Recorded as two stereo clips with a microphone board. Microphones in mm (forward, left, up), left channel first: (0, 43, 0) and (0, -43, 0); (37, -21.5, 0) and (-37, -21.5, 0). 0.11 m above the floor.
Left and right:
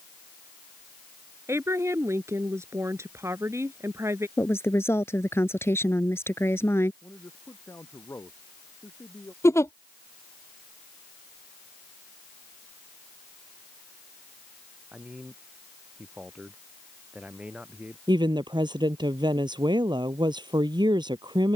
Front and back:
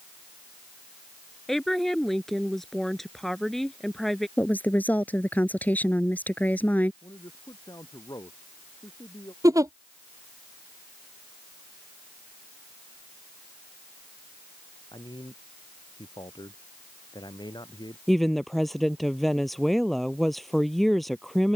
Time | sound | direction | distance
1.5 | a woman speaking | 85° right | ?
4.4 | a woman speaking | 50° left | ?
7.0 | a man speaking | 30° left | ?
9.4 | a giggle | 145° left | ?
14.9 | a man speaking | 15° right | ?
18.1 | a woman speaking | 90° right | ?